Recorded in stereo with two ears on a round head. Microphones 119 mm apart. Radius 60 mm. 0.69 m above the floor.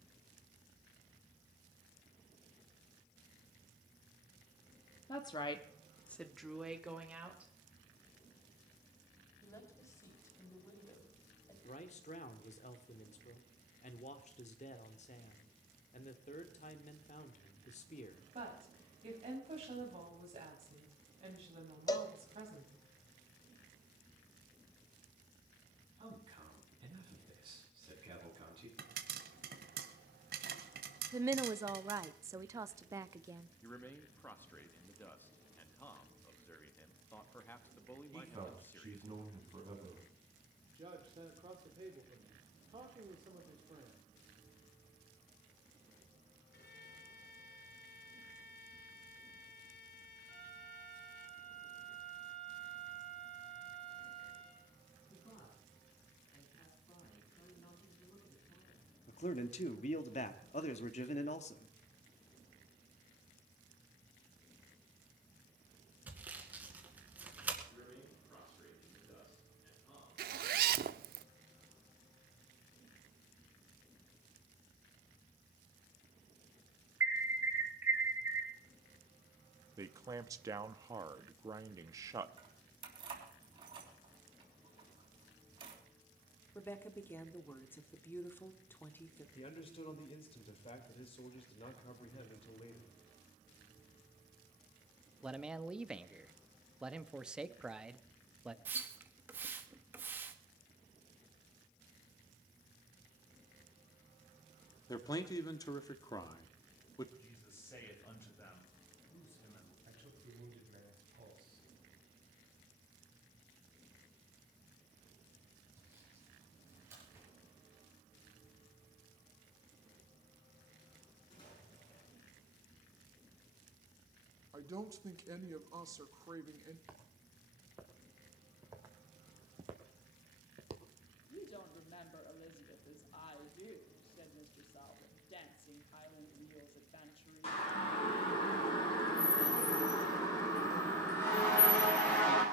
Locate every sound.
5.1 s a woman speaking: 30° left (ahead or behind), 1.2 m; by 7.5 s 10° right (ahead or behind), 3 m
9.4 s a woman speaking: 25° left (ahead or behind), 3.5 m
11.6 s a man speaking: 55° left (ahead or behind), 1.5 m
18.4 s a woman speaking: 45° right (ahead or behind), 5 m
21.9 s a cowbell: 30° left (ahead or behind), 1.1 m
26.0 s a man speaking: 35° right (ahead or behind), 7 m
28.8 s a pop: 80° right, 1.5 m
31.1 s a woman speaking: 20° right (ahead or behind), 0.6 m
33.6 s a man speaking: 15° left (ahead or behind), 1.2 m
38.1 s a man speaking: 30° right (ahead or behind), 4.5 m
40.8 s a man speaking: 35° right (ahead or behind), 1.6 m
46.5 s a violin: 70° left (ahead or behind), 3.5 m
50.3 s a flute: centre (ahead or behind), 9 m
55.1 s a man speaking: 25° left (ahead or behind), 6 m
59.1 s a man speaking: 55° left (ahead or behind), 1.0 m
66.1 s sawing: 15° right (ahead or behind), 2.5 m
67.7 s a man speaking: centre (ahead or behind), 9 m
70.2 s a zipper: 70° right (ahead or behind), 0.5 m
77.0 s an alarm: 20° right (ahead or behind), 2.5 m
79.8 s a man speaking: 25° right (ahead or behind), 0.6 m
82.4 s keys jangling: 40° right (ahead or behind), 3 m
86.5 s a woman speaking: 15° left (ahead or behind), 1.5 m
89.3 s a man speaking: 45° left (ahead or behind), 3 m
95.2 s a man speaking: 5° right (ahead or behind), 0.6 m
98.7 s a splash: 15° right (ahead or behind), 1.0 m
104.9 s a man speaking: 30° left (ahead or behind), 1.2 m
107.2 s a man speaking: 20° left (ahead or behind), 3.5 m
109.8 s a man speaking: 65° right (ahead or behind), 6 m
115.8 s sawing: 20° right (ahead or behind), 6.5 m
121.3 s an explosion: 35° left (ahead or behind), 8.5 m
124.5 s a woman speaking: 25° right (ahead or behind), 1.0 m
126.9 s footsteps: 15° right (ahead or behind), 3 m; by 130.8 s 55° right (ahead or behind), 1.2 m
131.3 s a woman speaking: 45° left (ahead or behind), 1.5 m
137.4 s a siren: 45° left (ahead or behind), 3.5 m; by 142.4 s 15° left (ahead or behind), 4.5 m